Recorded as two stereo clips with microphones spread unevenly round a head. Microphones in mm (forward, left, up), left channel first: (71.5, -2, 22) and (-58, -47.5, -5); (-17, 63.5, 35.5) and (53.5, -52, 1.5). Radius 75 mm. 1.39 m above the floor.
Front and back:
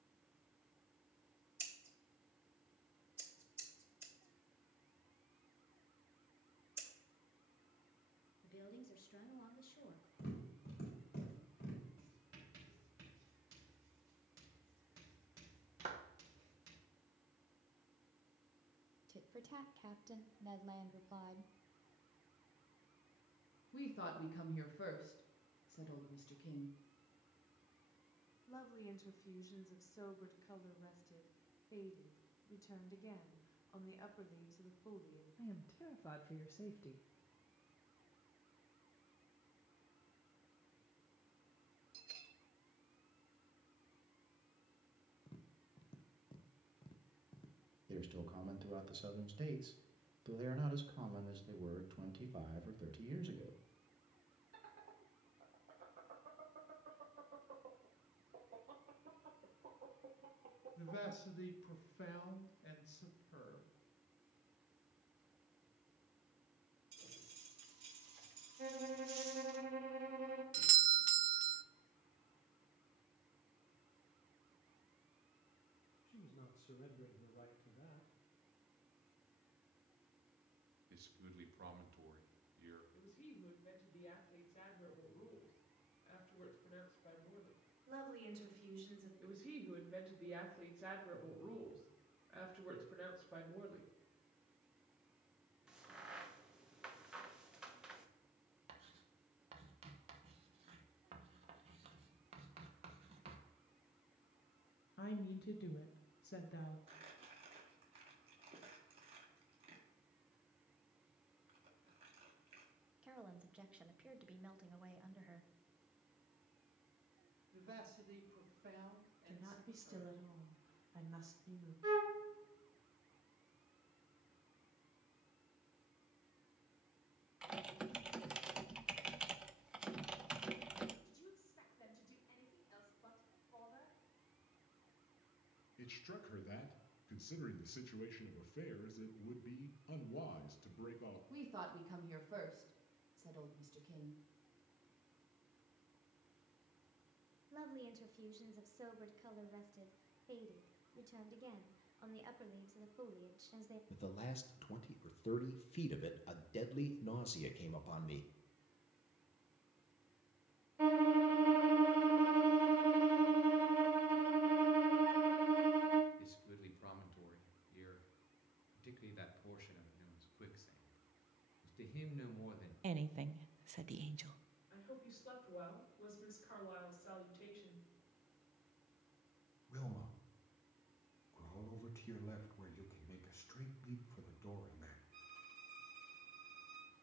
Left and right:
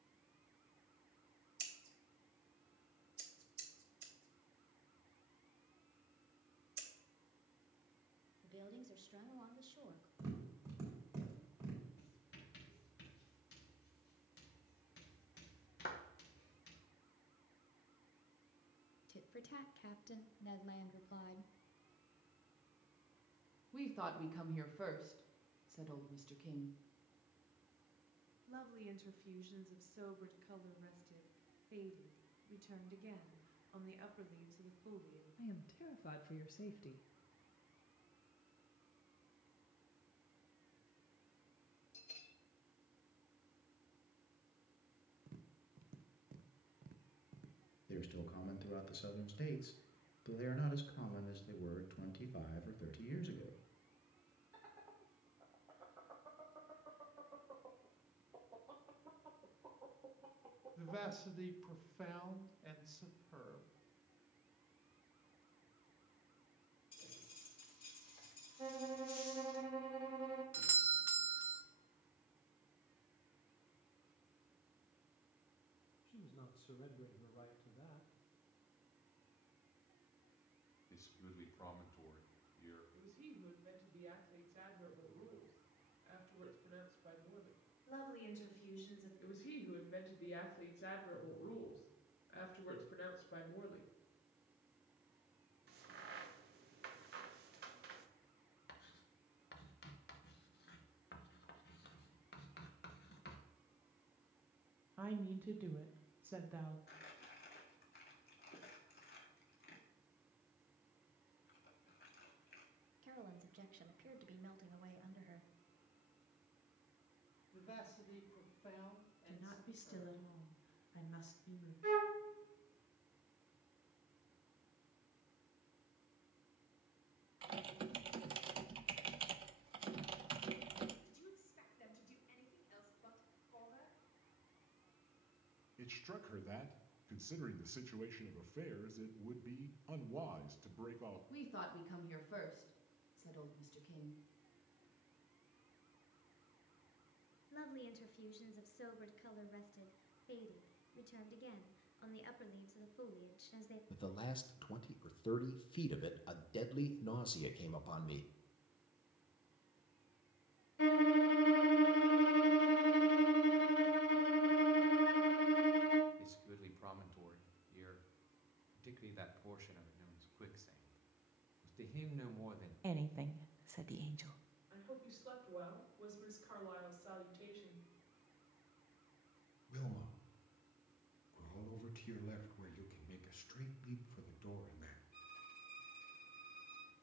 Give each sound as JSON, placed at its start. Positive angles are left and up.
{"t": 1.6, "sound": "scissors", "azimuth_deg": -85, "distance_m": 2.0}
{"t": 8.4, "sound": "a woman speaking", "azimuth_deg": 5, "distance_m": 1.3}
{"t": 10.2, "sound": "tapping", "azimuth_deg": 5, "distance_m": 4.0}
{"t": 12.0, "sound": "writing", "azimuth_deg": 135, "distance_m": 4.0}
{"t": 15.8, "sound": "a clap", "azimuth_deg": 150, "distance_m": 0.9}
{"t": 19.1, "sound": "a woman speaking", "azimuth_deg": 130, "distance_m": 0.6}
{"t": 23.7, "sound": "a woman speaking", "azimuth_deg": 25, "distance_m": 1.1}
{"t": 28.5, "sound": "a woman speaking", "azimuth_deg": -45, "distance_m": 1.4}
{"t": 35.4, "sound": "a woman speaking", "azimuth_deg": 100, "distance_m": 0.5}
{"t": 41.9, "sound": "a bell", "azimuth_deg": 170, "distance_m": 0.6}
{"t": 45.3, "sound": "tapping", "azimuth_deg": -30, "distance_m": 0.6}
{"t": 47.9, "sound": "a man speaking", "azimuth_deg": 135, "distance_m": 1.0}
{"t": 54.5, "sound": "laughter", "azimuth_deg": -135, "distance_m": 1.0}
{"t": 60.8, "sound": "a man speaking", "azimuth_deg": 30, "distance_m": 1.5}
{"t": 66.9, "sound": "a dropped coin", "azimuth_deg": 175, "distance_m": 4.5}
{"t": 68.6, "sound": "a violin", "azimuth_deg": -130, "distance_m": 1.8}
{"t": 70.5, "sound": "a doorbell", "azimuth_deg": -130, "distance_m": 0.5}
{"t": 76.0, "sound": "a man speaking", "azimuth_deg": 65, "distance_m": 0.9}
{"t": 80.9, "sound": "a man speaking", "azimuth_deg": -165, "distance_m": 1.5}
{"t": 82.9, "sound": "a woman speaking", "azimuth_deg": -20, "distance_m": 3.0}
{"t": 87.9, "sound": "a woman speaking", "azimuth_deg": 170, "distance_m": 4.5}
{"t": 89.2, "sound": "a woman speaking", "azimuth_deg": 120, "distance_m": 1.8}
{"t": 95.7, "sound": "a crack", "azimuth_deg": -75, "distance_m": 1.1}
{"t": 98.7, "sound": "writing", "azimuth_deg": 145, "distance_m": 0.9}
{"t": 105.0, "sound": "a woman speaking", "azimuth_deg": 15, "distance_m": 0.8}
{"t": 106.9, "sound": "crumpling", "azimuth_deg": 150, "distance_m": 1.7}
{"t": 113.0, "sound": "a woman speaking", "azimuth_deg": -80, "distance_m": 1.2}
{"t": 117.5, "sound": "a man speaking", "azimuth_deg": 170, "distance_m": 2.5}
{"t": 119.3, "sound": "a woman speaking", "azimuth_deg": 130, "distance_m": 1.7}
{"t": 121.8, "sound": "a flute", "azimuth_deg": -95, "distance_m": 1.6}
{"t": 127.4, "sound": "typing on a keyboard", "azimuth_deg": -85, "distance_m": 0.5}
{"t": 131.1, "sound": "a woman speaking", "azimuth_deg": 90, "distance_m": 2.0}
{"t": 135.8, "sound": "a man speaking", "azimuth_deg": 10, "distance_m": 1.1}
{"t": 141.3, "sound": "a woman speaking", "azimuth_deg": 130, "distance_m": 1.6}
{"t": 147.5, "sound": "a woman speaking", "azimuth_deg": 130, "distance_m": 0.8}
{"t": 153.9, "sound": "a man speaking", "azimuth_deg": 70, "distance_m": 0.7}
{"t": 160.8, "sound": "a violin", "azimuth_deg": 120, "distance_m": 0.7}
{"t": 166.2, "sound": "a man speaking", "azimuth_deg": 15, "distance_m": 1.2}
{"t": 172.8, "sound": "a woman speaking", "azimuth_deg": -130, "distance_m": 0.6}
{"t": 174.7, "sound": "a woman speaking", "azimuth_deg": 0, "distance_m": 4.5}
{"t": 179.7, "sound": "a man speaking", "azimuth_deg": 95, "distance_m": 1.2}
{"t": 185.1, "sound": "a violin", "azimuth_deg": 150, "distance_m": 4.5}